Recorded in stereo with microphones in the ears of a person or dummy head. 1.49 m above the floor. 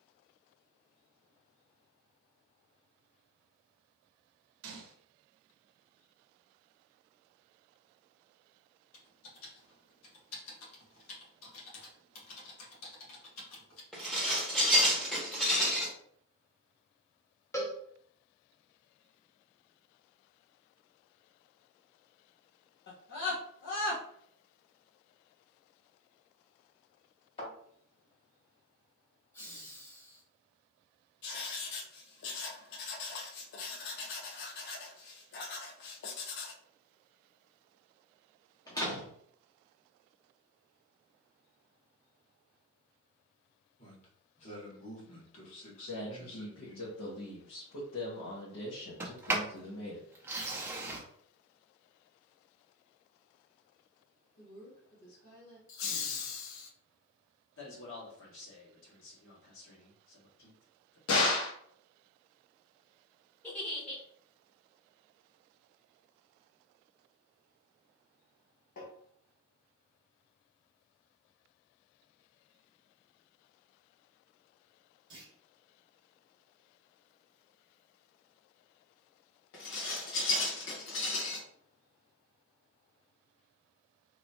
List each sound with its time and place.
4.6 s a gunshot: 65° right (ahead or behind), 0.7 m
8.9 s typing on a keyboard: 90° left, 1.3 m
13.9 s dishes clattering: 5° left (ahead or behind), 1.1 m
17.5 s a cowbell: 15° left (ahead or behind), 0.6 m
22.9 s a scream: 60° left (ahead or behind), 0.9 m
27.4 s a thud: 35° left (ahead or behind), 2.0 m
29.3 s laughter: 15° left (ahead or behind), 1.2 m
31.2 s writing: 60° left (ahead or behind), 0.6 m
38.7 s a door slam: 20° left (ahead or behind), 1.1 m
43.8 s a man speaking: 45° left (ahead or behind), 1.5 m
45.9 s a man speaking: 70° left (ahead or behind), 1.1 m
49.0 s a sliding door: 10° right (ahead or behind), 0.7 m
54.4 s a woman speaking: 75° left (ahead or behind), 2 m
55.7 s laughter: 70° left (ahead or behind), 0.8 m
57.6 s a man speaking: 65° left (ahead or behind), 1.7 m
61.1 s a gunshot: 75° left (ahead or behind), 1.0 m
63.4 s a giggle: 10° left (ahead or behind), 1.0 m
68.8 s tapping: 45° left (ahead or behind), 0.9 m
75.1 s a clunk: 30° right (ahead or behind), 1.2 m
79.5 s dishes clattering: 70° left (ahead or behind), 1.2 m